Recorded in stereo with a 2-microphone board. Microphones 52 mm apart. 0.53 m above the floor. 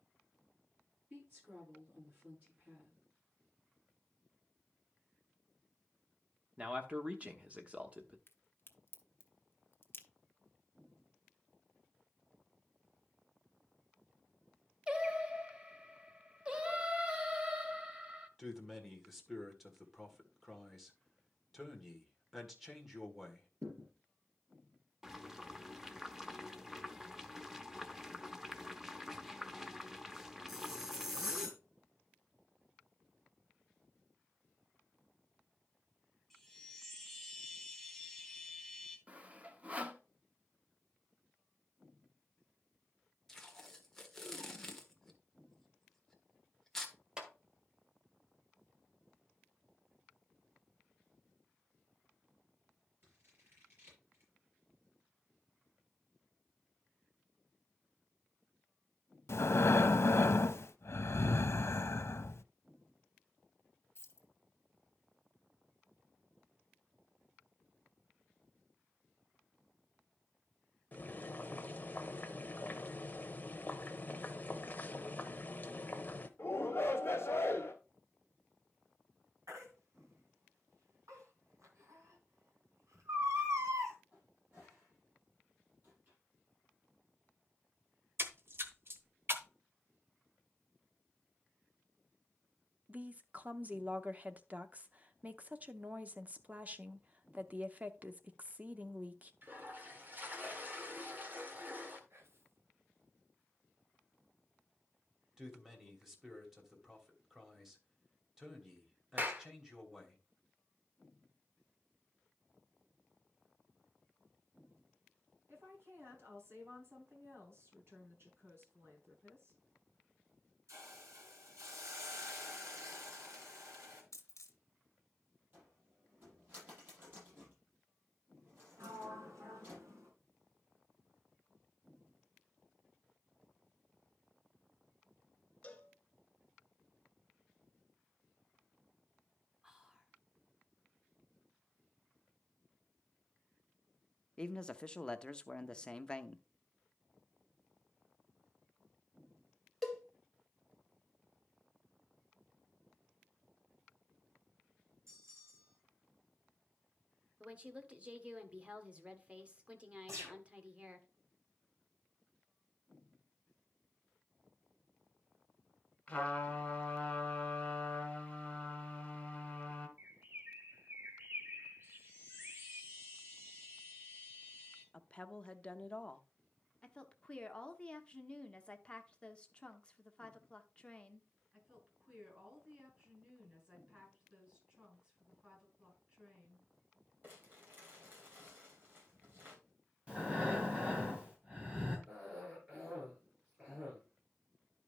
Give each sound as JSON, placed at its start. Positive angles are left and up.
{"t": 1.1, "sound": "a woman speaking", "side_deg": -40, "distance_m": 7.5}
{"t": 6.6, "sound": "a man speaking", "side_deg": -25, "distance_m": 1.0}
{"t": 8.3, "sound": "a crack", "side_deg": 50, "distance_m": 1.1}
{"t": 14.9, "sound": "singing", "side_deg": -20, "distance_m": 0.9}
{"t": 18.4, "sound": "a man speaking", "side_deg": 0, "distance_m": 1.9}
{"t": 23.6, "sound": "a thud", "side_deg": -60, "distance_m": 4.5}
{"t": 25.0, "sound": "boiling", "side_deg": -10, "distance_m": 0.8}
{"t": 30.5, "sound": "a zipper", "side_deg": -5, "distance_m": 3.0}
{"t": 36.3, "sound": "a chime", "side_deg": 5, "distance_m": 2.5}
{"t": 39.1, "sound": "sawing", "side_deg": -25, "distance_m": 0.8}
{"t": 43.3, "sound": "tape being pulled", "side_deg": 10, "distance_m": 1.3}
{"t": 47.2, "sound": "a clap", "side_deg": -15, "distance_m": 1.7}
{"t": 53.0, "sound": "scissors", "side_deg": -45, "distance_m": 5.5}
{"t": 59.3, "sound": "breathing", "side_deg": 60, "distance_m": 0.5}
{"t": 64.0, "sound": "keys jangling", "side_deg": 55, "distance_m": 1.3}
{"t": 70.9, "sound": "boiling", "side_deg": 35, "distance_m": 0.9}
{"t": 76.4, "sound": "a shout", "side_deg": 45, "distance_m": 1.7}
{"t": 79.5, "sound": "a baby crying", "side_deg": -85, "distance_m": 2.5}
{"t": 84.1, "sound": "a cupboard door", "side_deg": -40, "distance_m": 6.5}
{"t": 88.2, "sound": "a splash", "side_deg": -50, "distance_m": 1.0}
{"t": 92.9, "sound": "a woman speaking", "side_deg": -30, "distance_m": 0.7}
{"t": 99.4, "sound": "a toilet flushing", "side_deg": -35, "distance_m": 1.7}
{"t": 102.1, "sound": "whispering", "side_deg": -55, "distance_m": 2.0}
{"t": 105.4, "sound": "a man speaking", "side_deg": -10, "distance_m": 3.0}
{"t": 109.2, "sound": "a clap", "side_deg": -40, "distance_m": 1.0}
{"t": 115.5, "sound": "a woman speaking", "side_deg": -55, "distance_m": 4.5}
{"t": 120.7, "sound": "a hiss", "side_deg": -85, "distance_m": 3.5}
{"t": 124.1, "sound": "a dropped coin", "side_deg": 85, "distance_m": 1.4}
{"t": 125.5, "sound": "a cupboard door", "side_deg": -40, "distance_m": 7.5}
{"t": 128.8, "sound": "a sliding door", "side_deg": -80, "distance_m": 3.0}
{"t": 135.6, "sound": "a cowbell", "side_deg": 25, "distance_m": 1.3}
{"t": 139.6, "sound": "whispering", "side_deg": -15, "distance_m": 1.3}
{"t": 144.4, "sound": "a man speaking", "side_deg": 20, "distance_m": 0.6}
{"t": 149.8, "sound": "a cowbell", "side_deg": 5, "distance_m": 1.6}
{"t": 155.1, "sound": "a bell", "side_deg": -65, "distance_m": 5.5}
{"t": 157.4, "sound": "a woman speaking", "side_deg": -25, "distance_m": 1.4}
{"t": 160.1, "sound": "a gunshot", "side_deg": -75, "distance_m": 4.0}
{"t": 166.1, "sound": "a trumpet", "side_deg": 25, "distance_m": 1.9}
{"t": 170.0, "sound": "a bird", "side_deg": -50, "distance_m": 0.7}
{"t": 171.8, "sound": "a chime", "side_deg": -45, "distance_m": 4.0}
{"t": 174.9, "sound": "a woman speaking", "side_deg": 25, "distance_m": 0.6}
{"t": 176.8, "sound": "a woman speaking", "side_deg": 25, "distance_m": 1.0}
{"t": 181.5, "sound": "a woman speaking", "side_deg": -25, "distance_m": 6.0}
{"t": 187.2, "sound": "crumpling", "side_deg": -40, "distance_m": 3.5}
{"t": 190.1, "sound": "breathing", "side_deg": -25, "distance_m": 2.0}
{"t": 192.1, "sound": "a cough", "side_deg": -30, "distance_m": 6.0}